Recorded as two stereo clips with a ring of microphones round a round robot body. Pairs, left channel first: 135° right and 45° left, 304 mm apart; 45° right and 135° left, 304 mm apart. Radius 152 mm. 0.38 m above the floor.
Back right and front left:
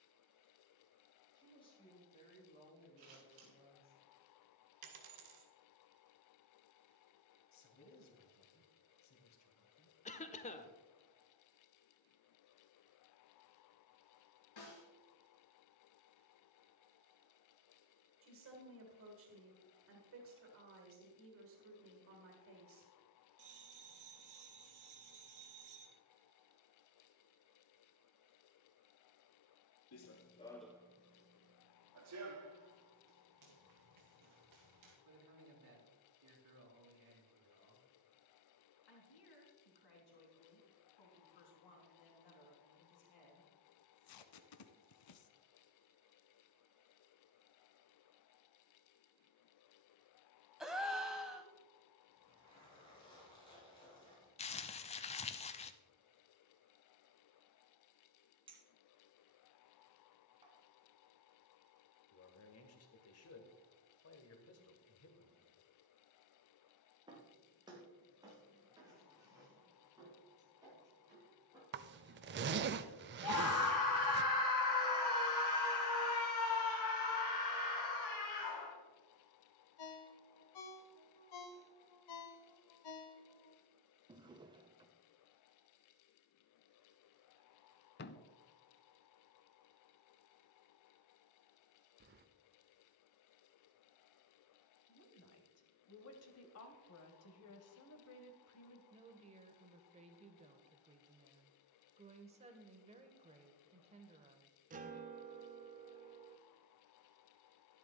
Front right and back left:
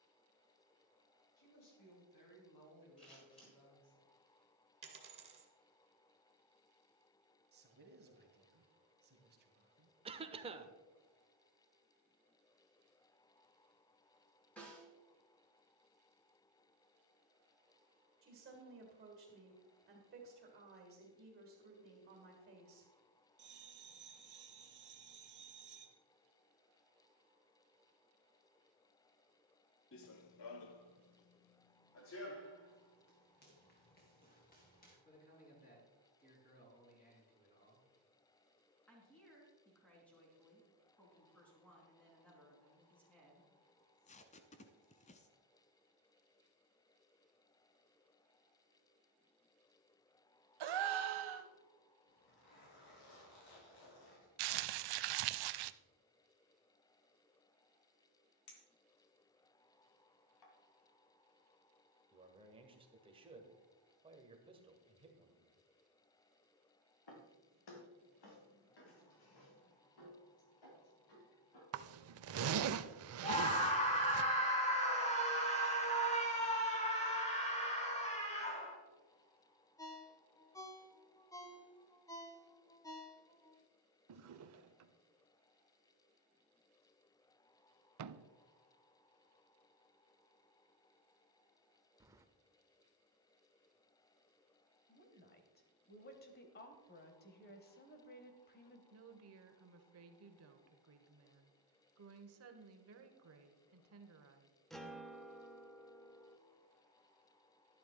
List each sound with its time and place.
1.4 s a woman speaking: 60° right, 3 m; by 4.0 s 75° right, 4.5 m
3.0 s scissors: 25° left, 5.5 m
4.8 s a dropped coin: 65° left, 2 m
7.5 s a man speaking: 165° right, 2 m
10.1 s a cough: 175° right, 0.9 m
14.6 s a snare drum: 130° right, 3.5 m
18.2 s a woman speaking: 80° left, 2 m
23.4 s a bell: 80° left, 1.4 m
29.9 s running footsteps: 95° right, 0.9 m; by 35.0 s 20° left, 4.5 m
35.0 s a man speaking: 20° left, 5 m
38.9 s a woman speaking: 130° right, 4 m
43.8 s tape being pulled: 115° right, 0.8 m
50.6 s a gasp: 135° left, 1.0 m
52.1 s a zipper: 60° right, 5 m
54.4 s crumpling: 155° left, 0.5 m
58.5 s a clink: 30° right, 2.5 m
62.1 s a man speaking: 155° right, 1.6 m
67.1 s footsteps: 30° right, 3 m; by 71.6 s 35° right, 8 m
71.7 s a zipper: 100° left, 0.6 m
73.2 s a scream: 115° right, 3.5 m
79.8 s a ringtone: 125° right, 1.4 m
84.1 s a drawer: 120° left, 0.7 m
88.0 s a thud: 170° left, 0.5 m
92.0 s keys jangling: 65° left, 0.6 m
94.9 s a woman speaking: 100° right, 1.6 m
98.9 s a woman speaking: 110° left, 1.2 m
104.7 s a guitar: 45° left, 0.9 m